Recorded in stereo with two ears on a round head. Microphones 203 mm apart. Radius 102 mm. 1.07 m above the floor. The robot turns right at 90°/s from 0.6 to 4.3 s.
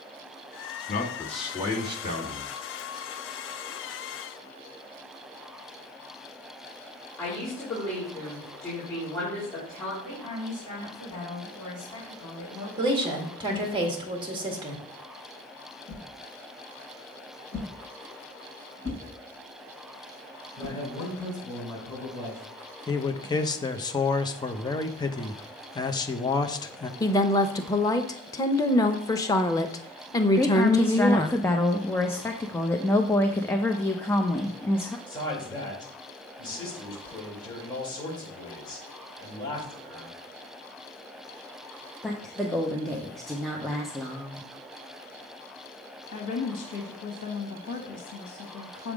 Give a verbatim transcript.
Not the slightest doubt of it. I used to believe them to have been wonders of talent. The army sprang up for battle for a spectacle. Felicia turned her face towards her sister. I have one principle in my public life. He would kiss their sores for very pity, as she watched. He then left a polite, tender note for Charlotte and returned to New York. Up for battle were a spectacle that no boy could ever view calmly. In his Besides that, his sister was provoked her in all sorts of ways, and laughed at her. But the golden days did not last long. I remonstrated with them in the fortress and suffered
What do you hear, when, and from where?
0.9 s a man speaking: 135° left, 1.7 m; by 2.5 s 75° right, 1.7 m
7.2 s a woman speaking: 15° left (ahead or behind), 3 m
10.0 s a woman speaking: 20° left (ahead or behind), 3.5 m
12.8 s a woman speaking: 20° right (ahead or behind), 1.8 m
15.9 s a whoosh: 30° left (ahead or behind), 3.5 m
20.6 s a man speaking: 20° left (ahead or behind), 3.5 m
22.9 s a man speaking: 15° left (ahead or behind), 0.6 m
27.0 s a woman speaking: 15° left (ahead or behind), 0.6 m
30.4 s a woman speaking: 10° left (ahead or behind), 0.6 m
35.1 s a man speaking: 20° left (ahead or behind), 3 m
42.0 s a woman speaking: centre (ahead or behind), 0.7 m
46.1 s a woman speaking: 75° left (ahead or behind), 1.6 m